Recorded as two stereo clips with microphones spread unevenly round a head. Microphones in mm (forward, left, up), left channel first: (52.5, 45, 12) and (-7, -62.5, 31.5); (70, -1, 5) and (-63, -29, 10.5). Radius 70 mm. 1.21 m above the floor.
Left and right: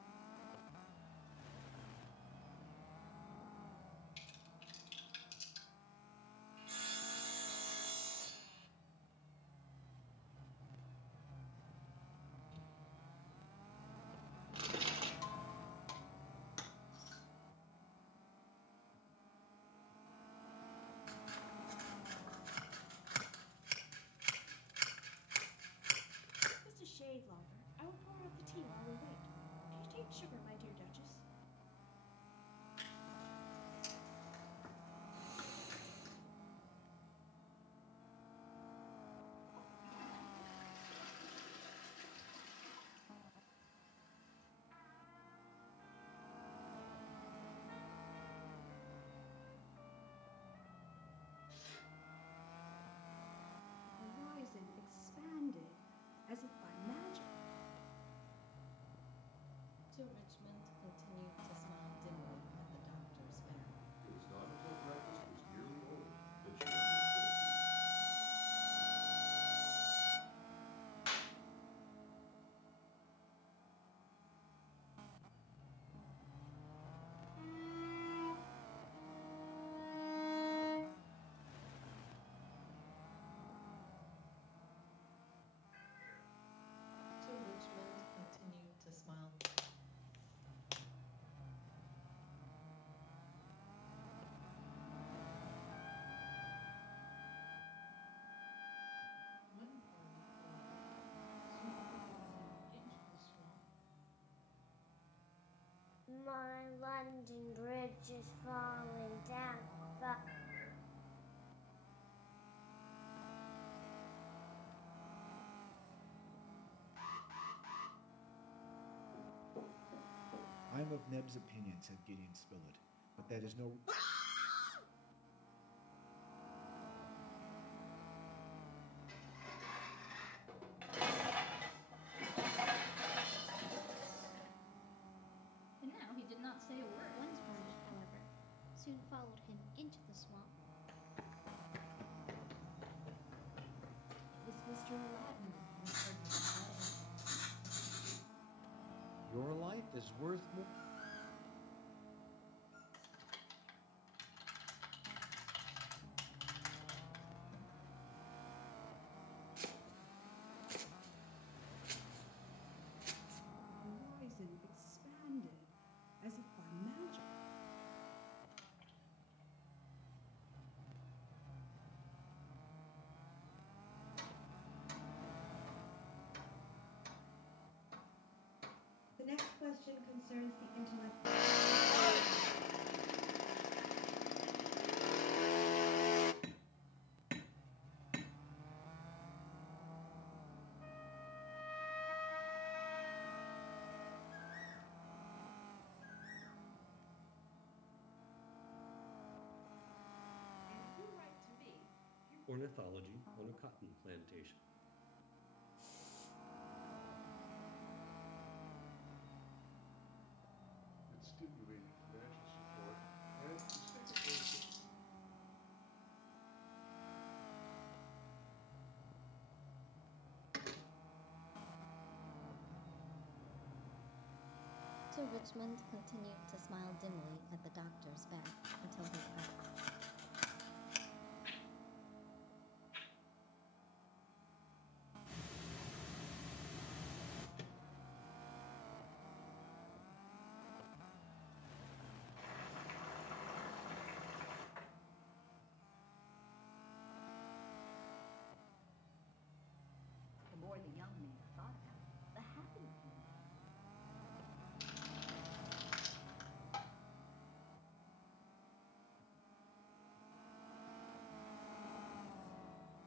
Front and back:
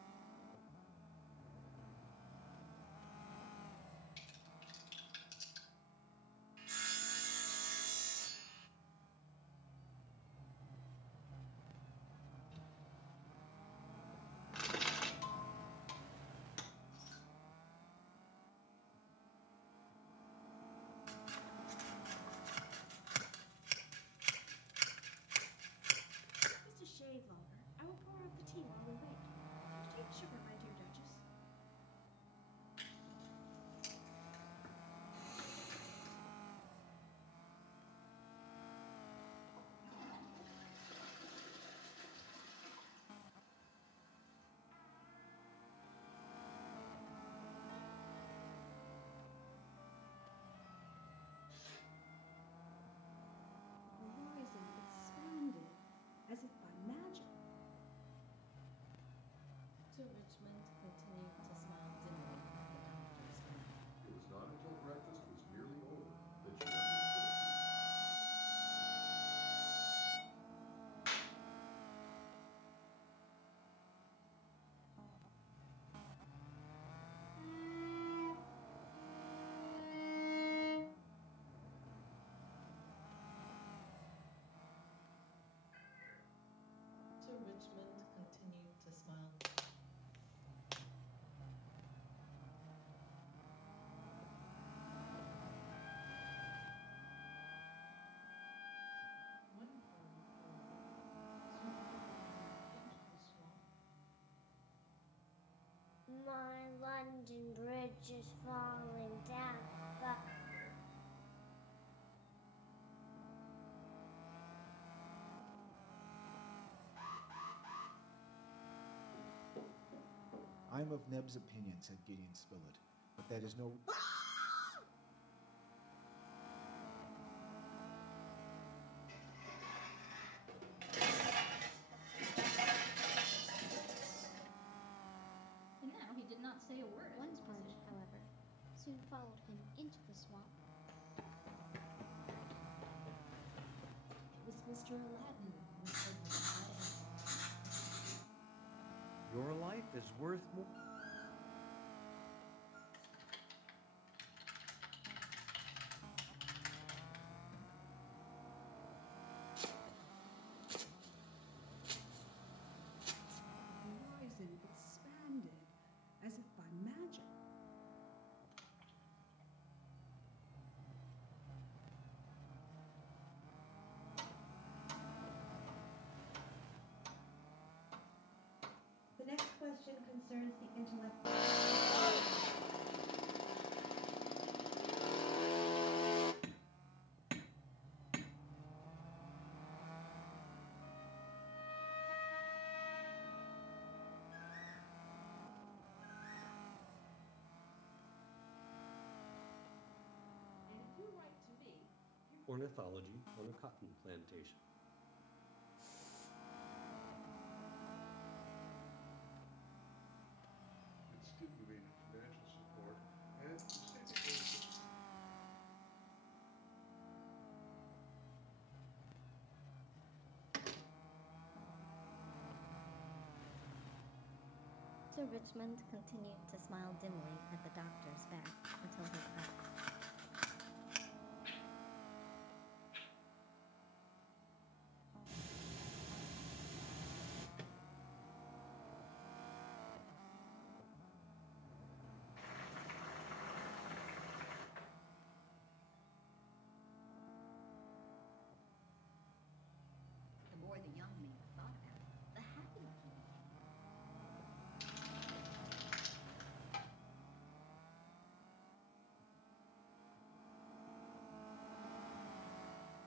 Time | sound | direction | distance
4.2 | a crack | 20° left | 2.5 m
6.6 | sawing | 165° right | 0.7 m
12.5 | crumpling | 70° right | 1.7 m
15.2 | breaking glass | 5° right | 2 m
21.1 | scissors | 135° right | 1.7 m
26.6 | a woman speaking | 25° left | 1.7 m
32.8 | tearing paper | straight ahead | 4.5 m
35.1 | snoring | 55° right | 1.5 m
39.6 | a toilet flushing | 70° left | 3 m
44.7 | a trumpet | 35° right | 2.5 m
51.5 | tearing paper | 65° left | 5.5 m
53.9 | a woman speaking | 30° right | 2 m
59.9 | a woman speaking | 30° left | 3 m
64.0 | a man speaking | 75° left | 4.5 m
66.6 | a violin | 45° left | 0.5 m
71.1 | a clap | 15° left | 3.5 m
77.4 | a shout | 50° left | 4 m
78.9 | a violin | 10° right | 1.0 m
85.7 | a cat meowing | 30° left | 7.5 m
87.2 | a woman speaking | 25° right | 3.5 m
89.4 | a crack | 100° left | 0.6 m
95.7 | a trumpet | 5° left | 3 m
99.5 | a woman speaking | 80° left | 7 m
106.1 | singing | 10° right | 0.9 m
110.3 | a cat meowing | 50° left | 5.5 m
117.0 | an alarm | 90° left | 2 m
119.1 | running footsteps | 35° left | 7 m
120.7 | a man speaking | 110° right | 0.7 m
123.9 | a scream | 85° left | 1.0 m
129.1 | a sliding door | 20° right | 2.0 m
130.5 | dishes clattering | 165° left | 0.8 m
135.8 | a woman speaking | 125° left | 2 m
137.1 | a woman speaking | 75° left | 0.9 m
140.9 | running footsteps | 40° right | 1.4 m
144.3 | a woman speaking | 140° left | 1.7 m
145.8 | writing | 25° left | 8 m
149.3 | a man speaking | 105° right | 0.6 m
150.7 | a bird | 45° left | 6 m
152.9 | typing on a keyboard | 5° right | 1.3 m
159.6 | chopping | 110° right | 1.0 m
163.7 | a woman speaking | 160° right | 1.2 m
168.5 | a splash | 100° left | 1.7 m
174.2 | tapping | 125° right | 1.6 m
179.2 | a woman speaking | 90° left | 8 m
181.2 | a drill | 65° left | 0.7 m
186.4 | hammering | 130° right | 1.4 m
190.8 | a flute | 30° right | 0.9 m
194.3 | a bird | 50° left | 3.5 m
200.7 | a woman speaking | 75° left | 2.5 m
202.5 | a man speaking | 105° right | 1.0 m
205.8 | a hiss | 45° left | 7.5 m
211.1 | a man speaking | 5° left | 3.5 m
213.6 | a splash | 5° left | 2 m
220.5 | a door slam | 135° right | 0.7 m
225.1 | a woman speaking | 105° right | 0.5 m
228.4 | scissors | 115° left | 0.9 m
231.4 | a whoosh | 10° right | 6 m
235.3 | ticking | 140° left | 1.4 m
237.6 | a microwave | 110° left | 0.8 m
242.4 | boiling | 25° left | 4 m
244.8 | a door slam | 5° right | 5 m
250.5 | a woman speaking | 165° left | 1.1 m
254.8 | crumpling | 5° left | 3 m
256.7 | tapping | 5° right | 0.7 m